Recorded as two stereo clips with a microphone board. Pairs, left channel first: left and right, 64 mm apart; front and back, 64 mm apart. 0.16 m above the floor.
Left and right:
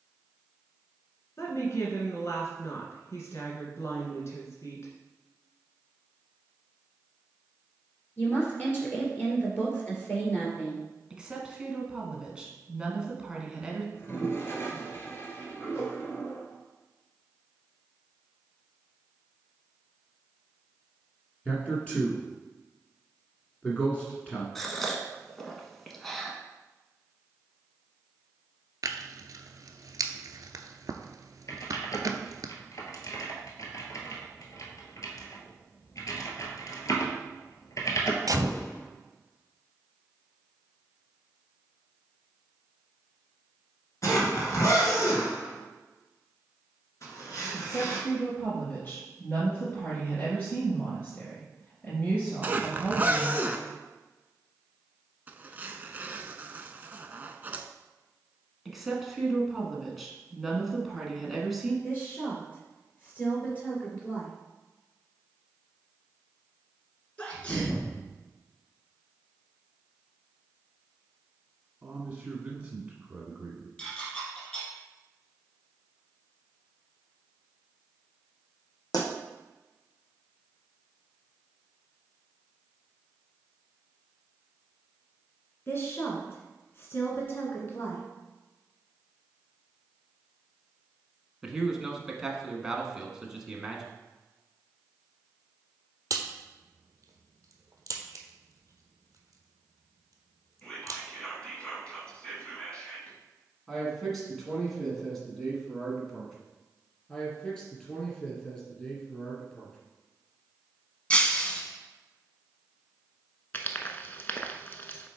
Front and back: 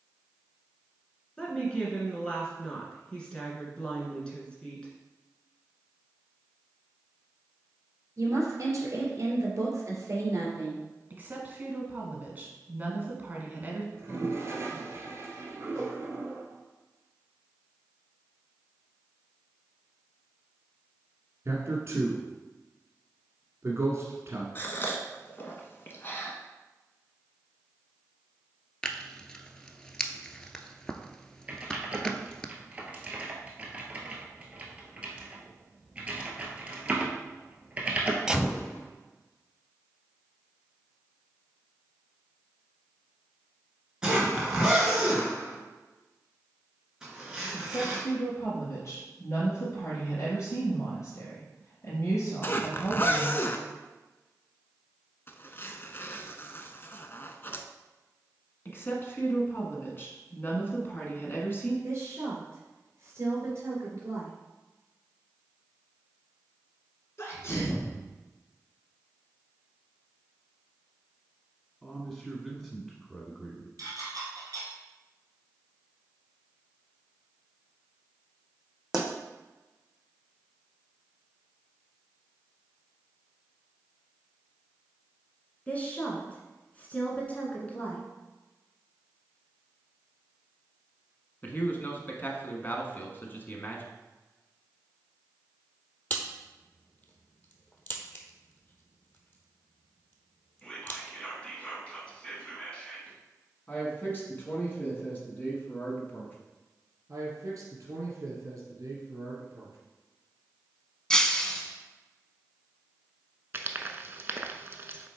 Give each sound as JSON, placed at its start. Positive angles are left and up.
{"t": 1.4, "sound": "a woman speaking", "azimuth_deg": 70, "distance_m": 2.0}
{"t": 8.2, "sound": "a woman speaking", "azimuth_deg": 145, "distance_m": 2.5}
{"t": 11.1, "sound": "a woman speaking", "azimuth_deg": -155, "distance_m": 1.5}
{"t": 13.9, "sound": "a toilet flushing", "azimuth_deg": 140, "distance_m": 1.3}
{"t": 15.7, "sound": "a whoosh", "azimuth_deg": 135, "distance_m": 3.0}
{"t": 21.4, "sound": "a man speaking", "azimuth_deg": 155, "distance_m": 1.5}
{"t": 24.6, "sound": "a gasp", "azimuth_deg": 5, "distance_m": 1.1}
{"t": 28.8, "sound": "tearing paper", "azimuth_deg": -80, "distance_m": 0.6}
{"t": 31.5, "sound": "typing on a keyboard", "azimuth_deg": 115, "distance_m": 1.2}
{"t": 38.3, "sound": "a gunshot", "azimuth_deg": -100, "distance_m": 0.9}
{"t": 44.0, "sound": "a zipper", "azimuth_deg": 105, "distance_m": 2.5}
{"t": 47.5, "sound": "a woman speaking", "azimuth_deg": 25, "distance_m": 2.5}
{"t": 52.4, "sound": "a zipper", "azimuth_deg": -40, "distance_m": 0.5}
{"t": 58.6, "sound": "a woman speaking", "azimuth_deg": -5, "distance_m": 1.5}
{"t": 61.8, "sound": "a woman speaking", "azimuth_deg": 145, "distance_m": 3.0}
{"t": 67.2, "sound": "a sneeze", "azimuth_deg": 25, "distance_m": 2.0}
{"t": 71.8, "sound": "a man speaking", "azimuth_deg": -70, "distance_m": 1.2}
{"t": 73.8, "sound": "dishes clattering", "azimuth_deg": 165, "distance_m": 3.0}
{"t": 78.9, "sound": "a pop", "azimuth_deg": 100, "distance_m": 1.7}
{"t": 85.7, "sound": "a woman speaking", "azimuth_deg": 55, "distance_m": 1.6}
{"t": 91.4, "sound": "a man speaking", "azimuth_deg": -15, "distance_m": 1.2}
{"t": 96.1, "sound": "a crack", "azimuth_deg": -60, "distance_m": 1.1}
{"t": 100.6, "sound": "whispering", "azimuth_deg": 40, "distance_m": 1.6}
{"t": 103.7, "sound": "a man speaking", "azimuth_deg": 5, "distance_m": 1.8}
{"t": 107.1, "sound": "a man speaking", "azimuth_deg": 165, "distance_m": 3.0}
{"t": 111.1, "sound": "breaking glass", "azimuth_deg": 60, "distance_m": 0.7}
{"t": 113.5, "sound": "frying", "azimuth_deg": 140, "distance_m": 0.6}